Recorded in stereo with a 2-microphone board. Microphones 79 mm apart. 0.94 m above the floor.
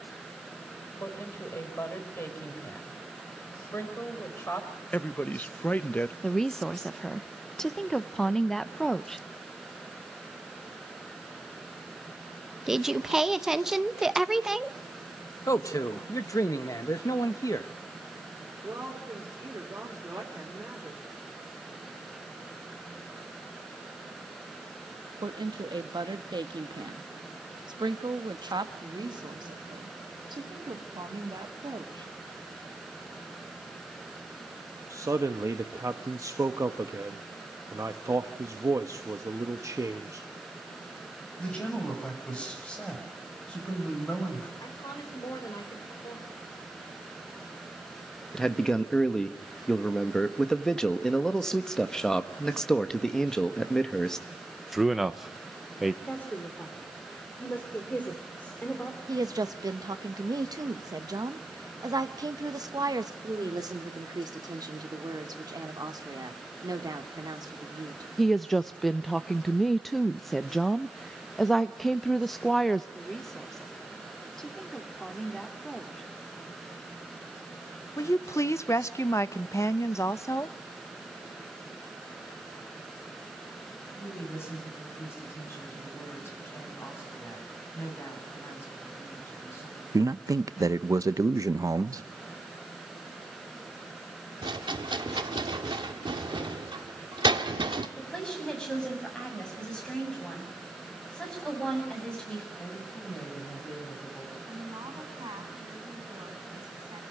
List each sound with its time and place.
1.0 s a woman speaking: 35° left (ahead or behind), 4.5 m
4.9 s a man speaking: 20° left (ahead or behind), 0.7 m
6.2 s a woman speaking: 5° left (ahead or behind), 0.8 m
12.7 s a woman speaking: 5° right (ahead or behind), 0.9 m
15.5 s a man speaking: 45° left (ahead or behind), 1.1 m
18.6 s a woman speaking: 35° right (ahead or behind), 3 m
25.2 s a woman speaking: 65° right (ahead or behind), 1.2 m
28.8 s a woman speaking: 65° right (ahead or behind), 2.5 m
34.9 s a man speaking: 40° right (ahead or behind), 1.0 m
41.4 s a man speaking: 10° left (ahead or behind), 6.5 m
44.6 s a woman speaking: 55° left (ahead or behind), 3.5 m
48.3 s a man speaking: 5° left (ahead or behind), 1.3 m
54.7 s a man speaking: 5° right (ahead or behind), 0.8 m
56.0 s a woman speaking: 15° left (ahead or behind), 2.5 m
59.1 s a woman speaking: 50° right (ahead or behind), 1.3 m
63.2 s a woman speaking: 55° right (ahead or behind), 2.5 m
68.2 s a woman speaking: 5° left (ahead or behind), 0.5 m
73.0 s a woman speaking: 5° left (ahead or behind), 3 m
78.0 s a woman speaking: 35° left (ahead or behind), 0.6 m
84.0 s a woman speaking: 30° left (ahead or behind), 7.5 m
89.9 s a man speaking: 45° right (ahead or behind), 0.7 m
94.4 s a rattle: 80° right, 1.4 m
98.0 s a woman speaking: 10° left (ahead or behind), 7.5 m
102.6 s a woman speaking: 15° left (ahead or behind), 8 m
104.5 s a woman speaking: 60° right (ahead or behind), 8 m